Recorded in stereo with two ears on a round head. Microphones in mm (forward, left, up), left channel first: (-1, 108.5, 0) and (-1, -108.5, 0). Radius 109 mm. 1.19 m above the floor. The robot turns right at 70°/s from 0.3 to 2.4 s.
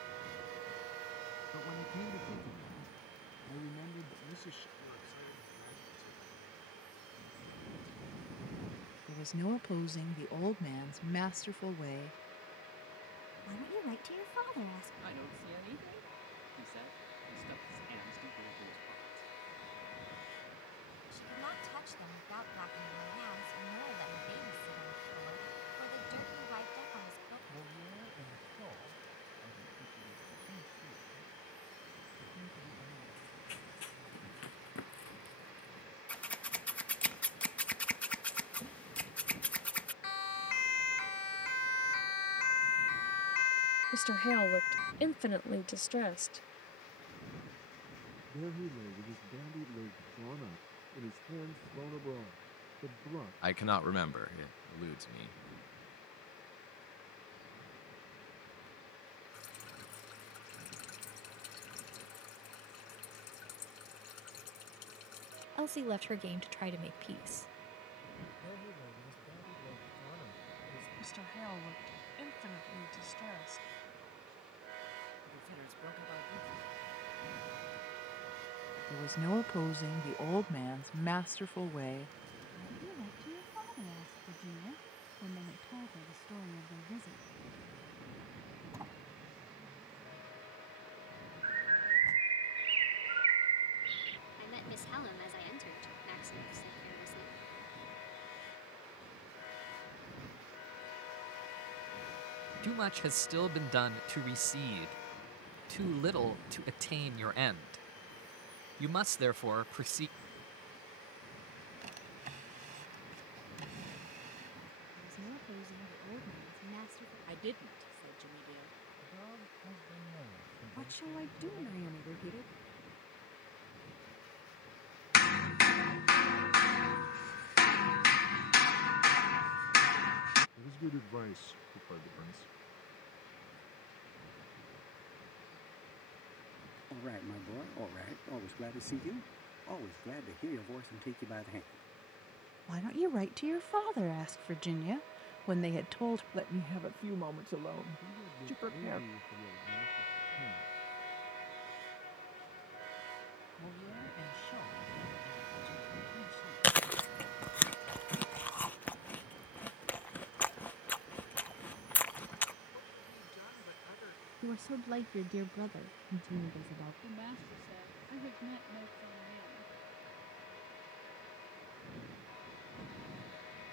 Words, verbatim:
But when it came to cooking, I remembered that Missus Shepherd excited the There was no opposing the old man's masterful way. Why don't you write to your father, asked I don't see anything, he said, and stuffed his hands deeper into his pockets. She could not touch them without blackening her hands, nor let her baby sit on the floor, for the dirt he wiped up on his coat. Well, yeah, and so, I don't think it is the same thing. I think it is anyway. Mister Hale looked infinitely distressed. There he lay with his bandy legs drawn up and his hands thrown abroad. The blood. I cannot remember. It eludes me. Elsie left her game to try to make peace. There he lay with his bandy legs drawn up. Mister Hale looked infinitely distressed. There was no opposing the old man's masterful way. What would you like to your father, asked Virginia, when they had told her the story of their visit. I met Miss Hallam as I entered, Maxim said carelessly. Too much has still been done to recede, too little to attain your end. You must therefore proceed. There's no opposing the old man's masterful. I didn't, said Jimmy Dale. What shall I do? Naomi repeated. That is good advice, replied the prince. All right, my boy, all right. Always glad to see you. Always glad to hear your voice and take you by the hand. Why don't you write to your father, asked Virginia, when they had told her, let me have a few moments alone to prepare. You are so like your dear brother, continued Isabel. The master said, I have met no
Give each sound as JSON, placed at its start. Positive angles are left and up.
{"t": 1.5, "sound": "a man speaking", "azimuth_deg": 95}
{"t": 4.8, "sound": "a man speaking", "side_deg": 85}
{"t": 9.1, "sound": "a woman speaking", "side_deg": 35}
{"t": 13.5, "sound": "a woman speaking", "side_deg": 65}
{"t": 15.0, "sound": "a woman speaking", "side_deg": -70}
{"t": 21.1, "sound": "a woman speaking", "side_deg": 75}
{"t": 27.5, "sound": "a man speaking", "side_deg": -15}
{"t": 33.2, "sound": "running footsteps", "side_deg": 60}
{"t": 36.1, "sound": "scissors", "side_deg": 5}
{"t": 40.0, "sound": "a siren", "side_deg": 70}
{"t": 43.9, "sound": "a woman speaking", "side_deg": 35}
{"t": 48.3, "sound": "a man speaking", "side_deg": -10}
{"t": 53.4, "sound": "a man speaking", "side_deg": 80}
{"t": 59.3, "sound": "dripping", "side_deg": 70}
{"t": 65.5, "sound": "a woman speaking", "side_deg": -25}
{"t": 68.4, "sound": "a man speaking", "side_deg": 20}
{"t": 71.0, "sound": "a woman speaking", "side_deg": 0}
{"t": 75.3, "sound": "a man speaking", "side_deg": -55}
{"t": 78.9, "sound": "a woman speaking", "side_deg": 10}
{"t": 82.5, "sound": "a woman speaking", "side_deg": 0}
{"t": 88.7, "sound": "a sliding door", "side_deg": -10}
{"t": 91.4, "sound": "a bird", "side_deg": -25}
{"t": 94.4, "sound": "a woman speaking", "side_deg": 50}
{"t": 102.6, "sound": "a man speaking", "side_deg": -75}
{"t": 111.8, "sound": "a drawer", "side_deg": -35}
{"t": 115.0, "sound": "a woman speaking", "side_deg": -40}
{"t": 117.3, "sound": "a woman speaking", "side_deg": -55}
{"t": 119.0, "sound": "a man speaking", "side_deg": -5}
{"t": 120.8, "sound": "a woman speaking", "side_deg": 10}
{"t": 125.1, "sound": "hammering", "side_deg": 40}
{"t": 130.6, "sound": "a man speaking", "side_deg": 55}
{"t": 136.9, "sound": "a man speaking", "side_deg": 10}
{"t": 142.7, "sound": "a woman speaking", "side_deg": 0}
{"t": 146.3, "sound": "a man speaking", "side_deg": -20}
{"t": 148.0, "sound": "a man speaking", "side_deg": 0}
{"t": 149.7, "sound": "a trumpet", "side_deg": 30}
{"t": 153.6, "sound": "a man speaking", "side_deg": 30}
{"t": 156.6, "sound": "chewing", "side_deg": 5}
{"t": 162.7, "sound": "a woman speaking", "side_deg": 80}
{"t": 164.4, "sound": "a woman speaking", "side_deg": -45}
{"t": 167.0, "sound": "a woman speaking", "side_deg": -35}